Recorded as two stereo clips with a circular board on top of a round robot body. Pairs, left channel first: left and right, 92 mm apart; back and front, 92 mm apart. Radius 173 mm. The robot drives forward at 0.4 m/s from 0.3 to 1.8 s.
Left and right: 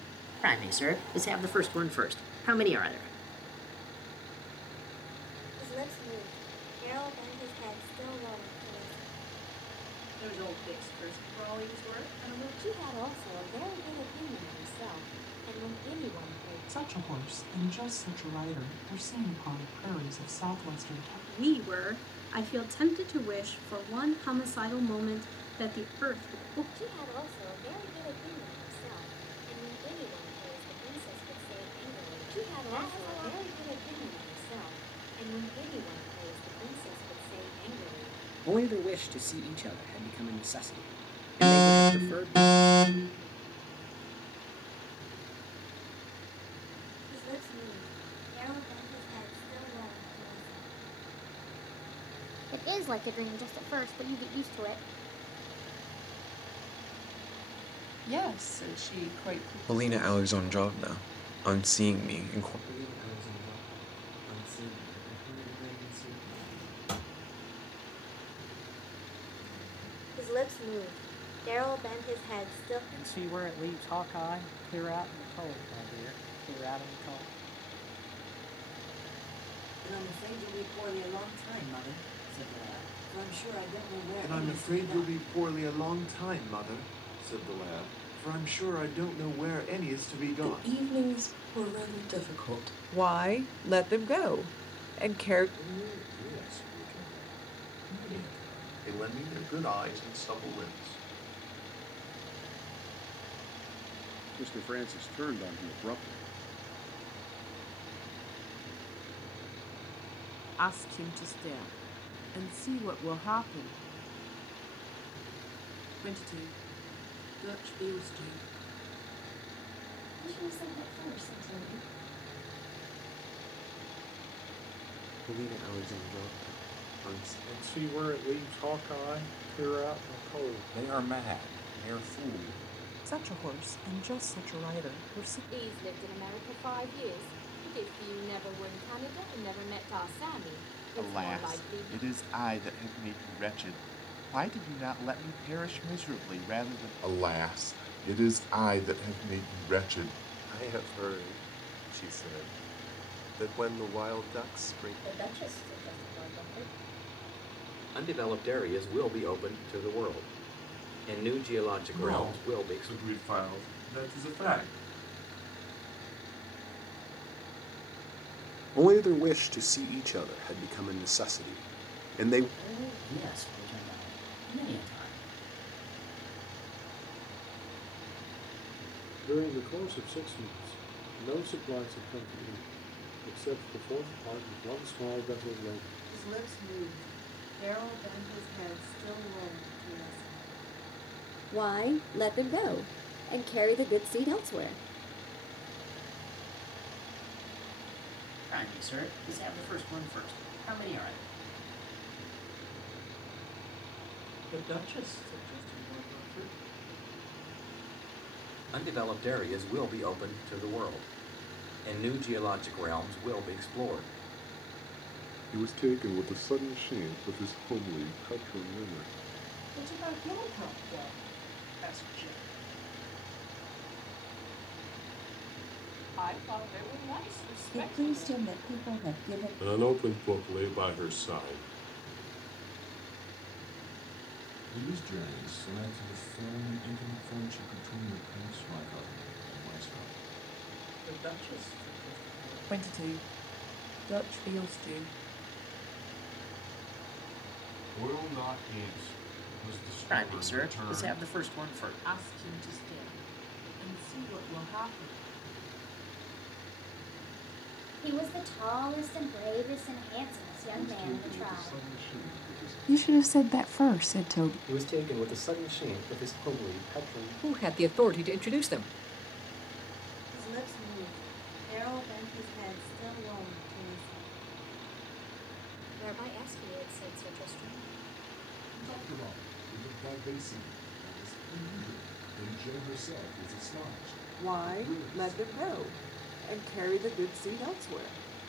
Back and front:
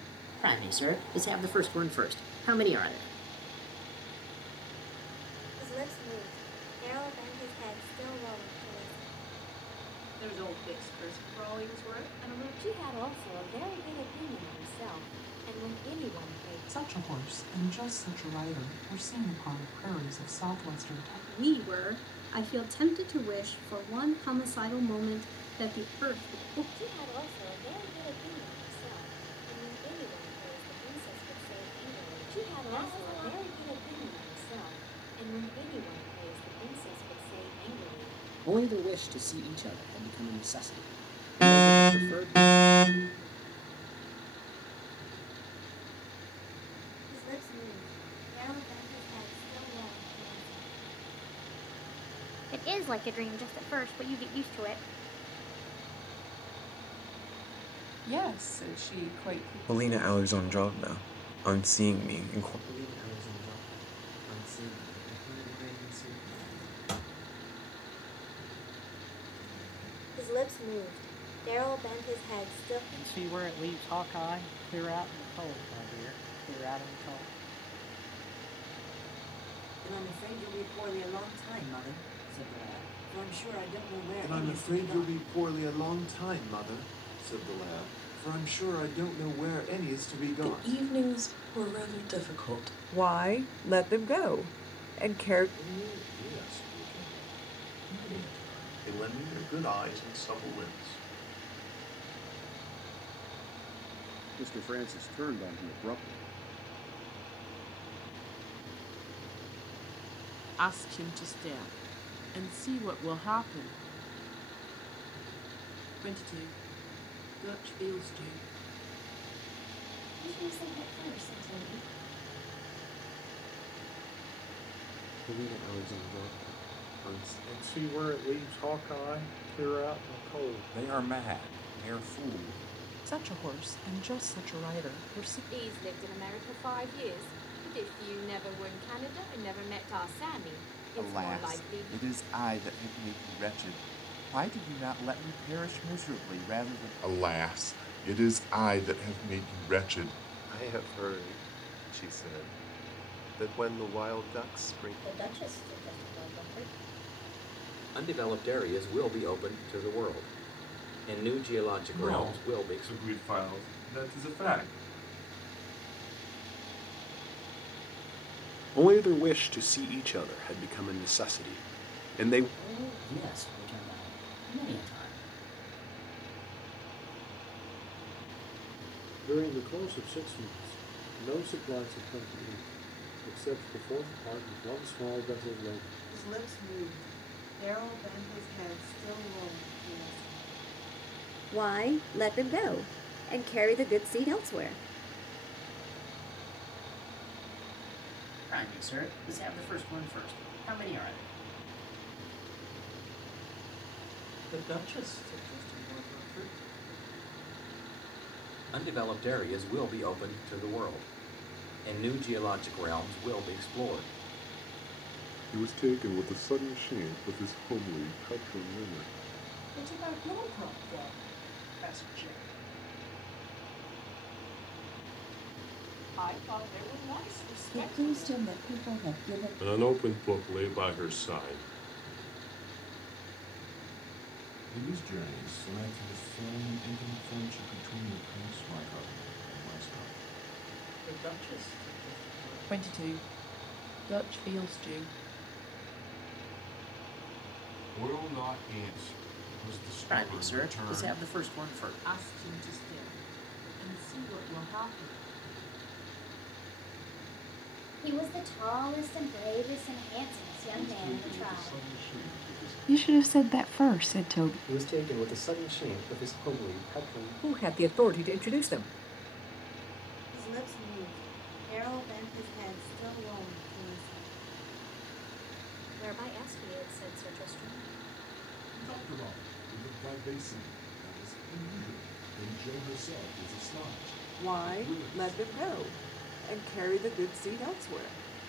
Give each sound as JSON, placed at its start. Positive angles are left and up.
{"t": 0.4, "sound": "a man speaking", "azimuth_deg": -25, "distance_m": 2.0}
{"t": 5.6, "sound": "a woman speaking", "azimuth_deg": -85, "distance_m": 4.0}
{"t": 10.2, "sound": "a woman speaking", "azimuth_deg": -100, "distance_m": 6.0}
{"t": 12.6, "sound": "a woman speaking", "azimuth_deg": -110, "distance_m": 2.5}
{"t": 16.7, "sound": "a woman speaking", "azimuth_deg": -120, "distance_m": 5.5}
{"t": 21.3, "sound": "a woman speaking", "azimuth_deg": -40, "distance_m": 2.0}
{"t": 26.8, "sound": "a woman speaking", "azimuth_deg": -175, "distance_m": 2.5}
{"t": 32.3, "sound": "a woman speaking", "azimuth_deg": -165, "distance_m": 3.0}
{"t": 38.5, "sound": "a man speaking", "azimuth_deg": -30, "distance_m": 1.7}
{"t": 41.4, "sound": "an alarm", "azimuth_deg": -105, "distance_m": 2.5}
{"t": 47.1, "sound": "a woman speaking", "azimuth_deg": -120, "distance_m": 5.5}
{"t": 52.5, "sound": "a woman speaking", "azimuth_deg": -110, "distance_m": 1.0}
{"t": 58.1, "sound": "a woman speaking", "azimuth_deg": -55, "distance_m": 1.9}
{"t": 59.7, "sound": "a man speaking", "azimuth_deg": 175, "distance_m": 1.1}
{"t": 62.7, "sound": "a man speaking", "azimuth_deg": -95, "distance_m": 2.5}
{"t": 66.3, "sound": "a drawer", "azimuth_deg": -85, "distance_m": 3.5}
{"t": 70.2, "sound": "a woman speaking", "azimuth_deg": 170, "distance_m": 1.5}
{"t": 72.9, "sound": "a man speaking", "azimuth_deg": 120, "distance_m": 1.1}
{"t": 79.8, "sound": "a man speaking", "azimuth_deg": -120, "distance_m": 7.5}
{"t": 84.2, "sound": "a man speaking", "azimuth_deg": -165, "distance_m": 2.5}
{"t": 90.3, "sound": "a woman speaking", "azimuth_deg": -90, "distance_m": 3.0}
{"t": 92.9, "sound": "a woman speaking", "azimuth_deg": 180, "distance_m": 1.0}
{"t": 95.6, "sound": "a man speaking", "azimuth_deg": -115, "distance_m": 8.5}
{"t": 98.8, "sound": "a man speaking", "azimuth_deg": -150, "distance_m": 3.0}
{"t": 104.4, "sound": "a man speaking", "azimuth_deg": -15, "distance_m": 1.4}
{"t": 110.6, "sound": "a woman speaking", "azimuth_deg": 80, "distance_m": 0.8}
{"t": 116.0, "sound": "a woman speaking", "azimuth_deg": -105, "distance_m": 8.0}
{"t": 120.2, "sound": "a woman speaking", "azimuth_deg": -115, "distance_m": 5.5}
{"t": 125.3, "sound": "a man speaking", "azimuth_deg": -170, "distance_m": 1.2}
{"t": 127.5, "sound": "a man speaking", "azimuth_deg": -135, "distance_m": 1.3}
{"t": 130.7, "sound": "a man speaking", "azimuth_deg": -60, "distance_m": 1.9}
{"t": 133.1, "sound": "a woman speaking", "azimuth_deg": -70, "distance_m": 1.0}
{"t": 135.5, "sound": "a woman speaking", "azimuth_deg": -85, "distance_m": 2.5}
{"t": 141.0, "sound": "a man speaking", "azimuth_deg": -20, "distance_m": 0.8}
{"t": 147.0, "sound": "a man speaking", "azimuth_deg": -85, "distance_m": 1.7}
{"t": 150.5, "sound": "a man speaking", "azimuth_deg": -125, "distance_m": 1.1}
{"t": 155.0, "sound": "a woman speaking", "azimuth_deg": -140, "distance_m": 8.0}
{"t": 157.9, "sound": "a man speaking", "azimuth_deg": -165, "distance_m": 3.0}
{"t": 161.9, "sound": "a man speaking", "azimuth_deg": -105, "distance_m": 5.5}
{"t": 168.8, "sound": "a man speaking", "azimuth_deg": -120, "distance_m": 1.0}
{"t": 172.6, "sound": "a man speaking", "azimuth_deg": -125, "distance_m": 6.0}
{"t": 179.2, "sound": "a man speaking", "azimuth_deg": 130, "distance_m": 1.9}
{"t": 186.1, "sound": "a woman speaking", "azimuth_deg": -135, "distance_m": 6.0}
{"t": 191.5, "sound": "a woman speaking", "azimuth_deg": 125, "distance_m": 1.3}
{"t": 198.5, "sound": "a man speaking", "azimuth_deg": -120, "distance_m": 6.0}
{"t": 204.5, "sound": "a woman speaking", "azimuth_deg": -95, "distance_m": 3.5}
{"t": 208.7, "sound": "a man speaking", "azimuth_deg": -145, "distance_m": 2.5}
{"t": 215.5, "sound": "a man speaking", "azimuth_deg": -135, "distance_m": 1.1}
{"t": 219.8, "sound": "a woman speaking", "azimuth_deg": -140, "distance_m": 8.0}
{"t": 226.2, "sound": "a woman speaking", "azimuth_deg": -165, "distance_m": 3.5}
{"t": 227.7, "sound": "a woman speaking", "azimuth_deg": -40, "distance_m": 1.2}
{"t": 229.6, "sound": "a man speaking", "azimuth_deg": -100, "distance_m": 2.5}
{"t": 234.7, "sound": "a man speaking", "azimuth_deg": -115, "distance_m": 4.0}
{"t": 241.1, "sound": "a woman speaking", "azimuth_deg": -105, "distance_m": 6.5}
{"t": 242.7, "sound": "a woman speaking", "azimuth_deg": -65, "distance_m": 1.3}
{"t": 247.9, "sound": "a man speaking", "azimuth_deg": -90, "distance_m": 5.0}
{"t": 250.1, "sound": "a man speaking", "azimuth_deg": -45, "distance_m": 1.7}
{"t": 252.0, "sound": "a woman speaking", "azimuth_deg": -55, "distance_m": 3.0}
{"t": 258.0, "sound": "a woman speaking", "azimuth_deg": -140, "distance_m": 2.5}
{"t": 260.7, "sound": "a man speaking", "azimuth_deg": -125, "distance_m": 7.0}
{"t": 262.9, "sound": "a woman speaking", "azimuth_deg": 115, "distance_m": 1.0}
{"t": 264.7, "sound": "a man speaking", "azimuth_deg": -145, "distance_m": 3.5}
{"t": 267.4, "sound": "a man speaking", "azimuth_deg": -170, "distance_m": 1.1}
{"t": 270.3, "sound": "a woman speaking", "azimuth_deg": -130, "distance_m": 7.0}
{"t": 276.0, "sound": "a woman speaking", "azimuth_deg": -80, "distance_m": 2.5}
{"t": 278.8, "sound": "a man speaking", "azimuth_deg": -120, "distance_m": 5.0}
{"t": 284.4, "sound": "a woman speaking", "azimuth_deg": -130, "distance_m": 1.7}